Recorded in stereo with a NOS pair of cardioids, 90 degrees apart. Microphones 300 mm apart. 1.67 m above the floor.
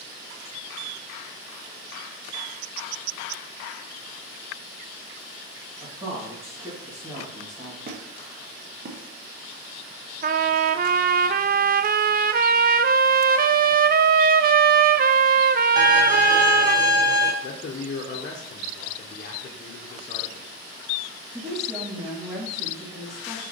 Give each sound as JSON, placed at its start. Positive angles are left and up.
{"t": 5.8, "sound": "a man speaking", "azimuth_deg": -25, "distance_m": 3.0}
{"t": 7.9, "sound": "a squeak", "azimuth_deg": -35, "distance_m": 1.6}
{"t": 10.2, "sound": "a trumpet", "azimuth_deg": -35, "distance_m": 0.5}
{"t": 15.8, "sound": "a violin", "azimuth_deg": -15, "distance_m": 1.3}
{"t": 17.4, "sound": "a man speaking", "azimuth_deg": 40, "distance_m": 1.3}
{"t": 21.3, "sound": "a woman speaking", "azimuth_deg": -10, "distance_m": 2.5}